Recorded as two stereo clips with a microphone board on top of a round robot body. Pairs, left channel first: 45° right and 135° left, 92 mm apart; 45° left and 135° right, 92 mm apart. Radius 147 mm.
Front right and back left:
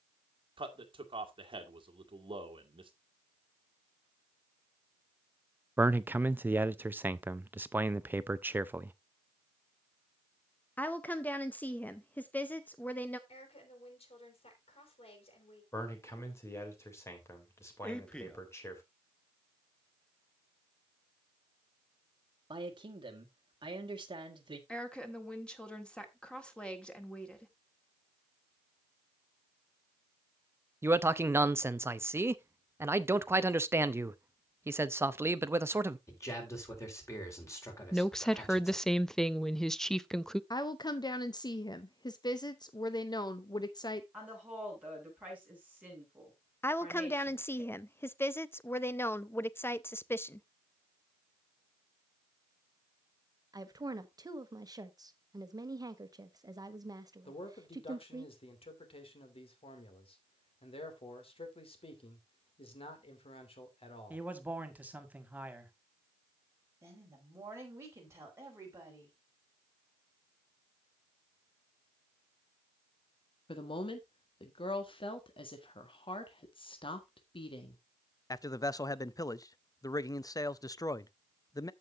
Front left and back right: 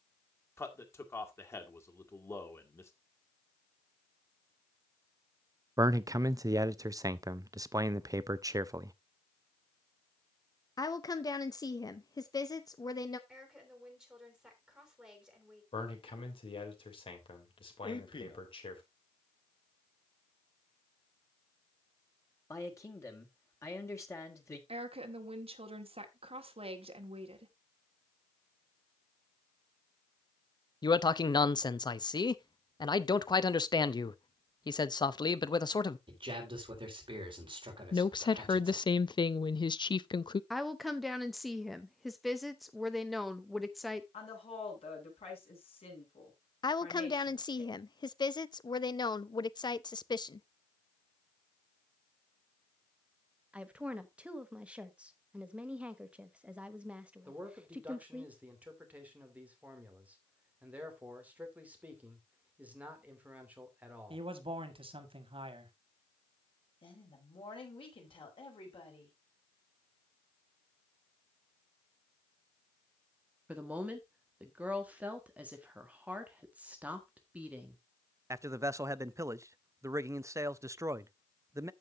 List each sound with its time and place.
0.6 s a man speaking: 105° left, 2 m
5.8 s a man speaking: 165° right, 0.6 m
10.8 s a woman speaking: 20° left, 1.0 m
13.3 s a woman speaking: 55° right, 4.5 m
15.7 s a man speaking: 20° left, 3 m
17.8 s a man speaking: 35° left, 1.4 m
22.5 s a man speaking: 105° left, 2 m
24.7 s a woman speaking: 125° right, 1.8 m
30.8 s a man speaking: 75° left, 0.8 m
36.1 s a man speaking: 105° right, 4 m
37.9 s a woman speaking: 40° left, 0.6 m
40.5 s a woman speaking: 45° right, 0.9 m
44.1 s a woman speaking: 60° left, 7.5 m
46.6 s a woman speaking: 15° left, 0.7 m
53.5 s a woman speaking: 155° left, 1.3 m
57.2 s a man speaking: 60° right, 2.5 m
64.1 s a man speaking: 150° right, 2.0 m
66.8 s a woman speaking: 75° left, 4.5 m
73.5 s a woman speaking: 60° right, 1.7 m
78.3 s a man speaking: 85° right, 0.6 m